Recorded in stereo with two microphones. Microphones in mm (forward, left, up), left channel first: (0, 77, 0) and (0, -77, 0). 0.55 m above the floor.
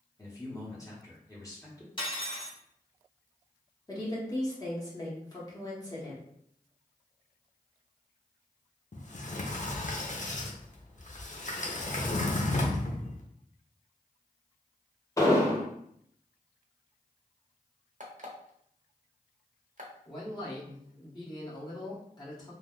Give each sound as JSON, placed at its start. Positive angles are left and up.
{"t": 0.2, "sound": "a man speaking", "side_deg": 20, "distance_m": 1.0}
{"t": 2.0, "sound": "cutlery clinking", "side_deg": 35, "distance_m": 1.0}
{"t": 3.9, "sound": "a woman speaking", "side_deg": 25, "distance_m": 1.1}
{"t": 8.9, "sound": "a sliding door", "side_deg": 55, "distance_m": 0.5}
{"t": 15.2, "sound": "an explosion", "side_deg": 20, "distance_m": 0.8}
{"t": 18.0, "sound": "an alarm clock", "side_deg": -60, "distance_m": 0.7}
{"t": 20.1, "sound": "a man speaking", "side_deg": 25, "distance_m": 1.4}